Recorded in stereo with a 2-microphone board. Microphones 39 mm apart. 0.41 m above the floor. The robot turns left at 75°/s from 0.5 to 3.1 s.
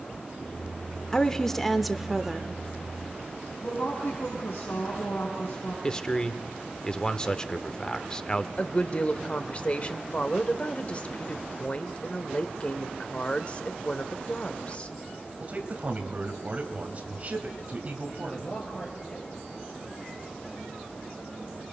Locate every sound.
1.1 s a woman speaking: 20° left (ahead or behind), 0.9 m; by 2.5 s 15° right (ahead or behind), 0.9 m
3.6 s a woman speaking: 55° left (ahead or behind), 5 m
5.8 s a man speaking: 20° left (ahead or behind), 0.8 m
8.6 s a woman speaking: 35° left (ahead or behind), 1.1 m
15.4 s a man speaking: 40° right (ahead or behind), 2.5 m
18.2 s a man speaking: 25° left (ahead or behind), 9 m